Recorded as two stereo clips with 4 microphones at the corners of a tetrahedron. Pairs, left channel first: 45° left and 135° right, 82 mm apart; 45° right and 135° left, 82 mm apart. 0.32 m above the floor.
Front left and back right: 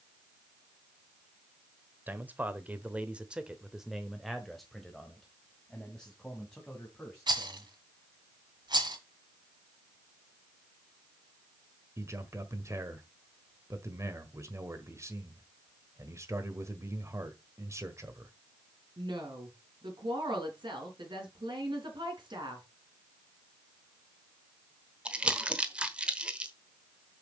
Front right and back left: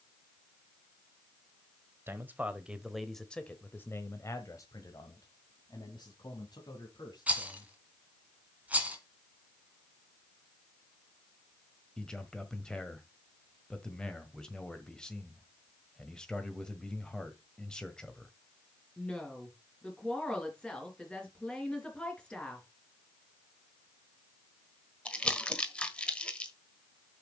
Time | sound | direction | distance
2.1 | a man speaking | 175° left | 1.2 m
7.3 | a rattle | 155° right | 1.9 m
12.0 | a man speaking | 120° right | 1.6 m
19.0 | a woman speaking | 120° right | 4 m
25.1 | crumpling | 90° right | 1.2 m